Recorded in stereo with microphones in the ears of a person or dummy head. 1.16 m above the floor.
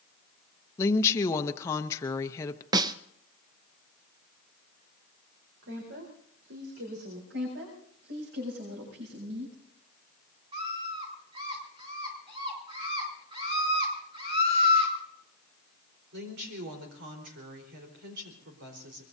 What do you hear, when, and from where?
0.8 s a woman speaking: 15° left (ahead or behind), 0.7 m
2.7 s a snare drum: 25° right (ahead or behind), 0.7 m
5.6 s a woman speaking: 85° right, 4 m
7.3 s a woman speaking: 70° right (ahead or behind), 7.5 m
10.5 s a scream: 25° right (ahead or behind), 8 m
16.1 s a woman speaking: 60° right (ahead or behind), 4 m